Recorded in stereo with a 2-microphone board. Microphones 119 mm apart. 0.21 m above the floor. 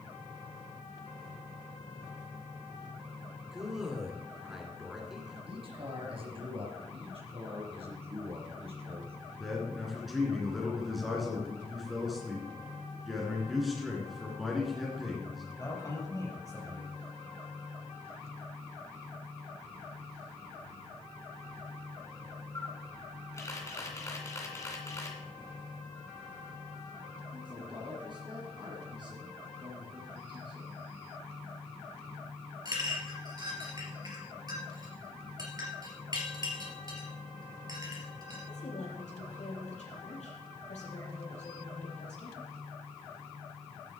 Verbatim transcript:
Good. All right, Dorothy. Each car as it drew up, each car as it drew up, each car. Then, after dreaming a little with his eyes open, he fell asleep, gathering new strength for mighty campaigns. Now come with me, said Harry.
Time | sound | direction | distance
3.5 | a man speaking | 5° right (ahead or behind) | 2.5 m
5.5 | a man speaking | 45° right (ahead or behind) | 4 m
6.9 | a man speaking | 50° right (ahead or behind) | 4 m
9.4 | a man speaking | centre (ahead or behind) | 2.5 m
15.6 | a man speaking | 25° left (ahead or behind) | 4.5 m
22.6 | a camera shutter | 25° left (ahead or behind) | 2.0 m
27.3 | a man speaking | 40° right (ahead or behind) | 2 m
32.6 | a clink | 30° right (ahead or behind) | 3 m
38.5 | a woman speaking | 75° left (ahead or behind) | 6 m